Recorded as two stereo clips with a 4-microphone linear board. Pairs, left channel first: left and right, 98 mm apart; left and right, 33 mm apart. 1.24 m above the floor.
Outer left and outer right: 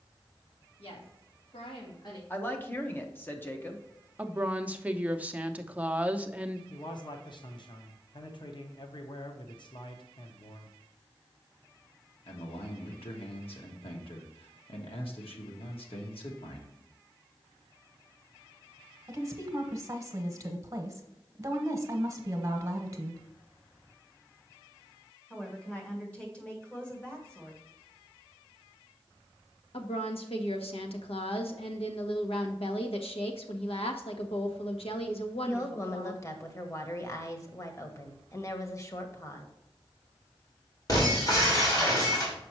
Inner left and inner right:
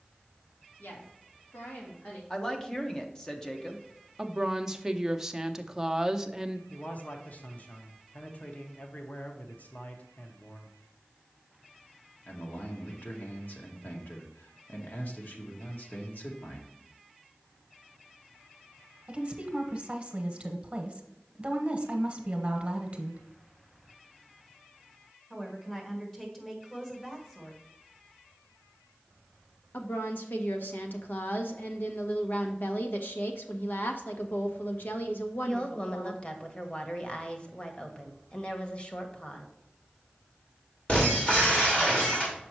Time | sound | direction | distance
0.8 | a woman speaking | 70° left (ahead or behind) | 1.7 m
2.3 | a woman speaking | 20° left (ahead or behind) | 1.0 m
4.2 | a woman speaking | 15° right (ahead or behind) | 0.6 m
6.7 | a man speaking | 50° left (ahead or behind) | 1.0 m
12.3 | a man speaking | 70° left (ahead or behind) | 1.3 m
19.1 | a woman speaking | 35° right (ahead or behind) | 1.1 m
25.3 | a woman speaking | 10° left (ahead or behind) | 2 m
29.7 | a woman speaking | 75° left (ahead or behind) | 1.1 m
35.5 | a woman speaking | 30° left (ahead or behind) | 1.1 m
40.9 | breaking glass | 40° left (ahead or behind) | 2.5 m